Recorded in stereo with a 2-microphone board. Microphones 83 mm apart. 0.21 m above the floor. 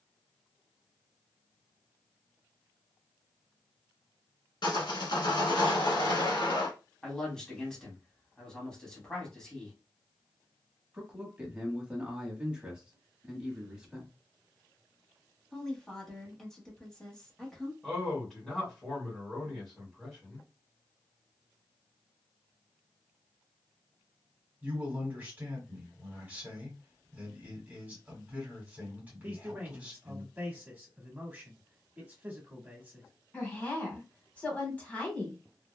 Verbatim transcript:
I lunged against him. I was almost as surprised as he. Brooke looked at him with an eye of interest and even respect. Holy Father, answered the princess, I come... Oh, do not form an erroneous impression. You will understand me when I say that it is a bitter thing to be helpless. These derangements are the basis of emotion, its physical basis. Her hair, so untidy.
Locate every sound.
4.6 s sawing: 65° left (ahead or behind), 0.9 m
7.0 s a man speaking: 5° left (ahead or behind), 1.2 m
10.9 s a man speaking: 15° right (ahead or behind), 1.0 m
15.5 s a woman speaking: 5° left (ahead or behind), 1.0 m
17.8 s a man speaking: centre (ahead or behind), 1.3 m
24.6 s a man speaking: 20° right (ahead or behind), 1.5 m
29.2 s a man speaking: 20° right (ahead or behind), 1.0 m
33.3 s a woman speaking: 15° left (ahead or behind), 1.0 m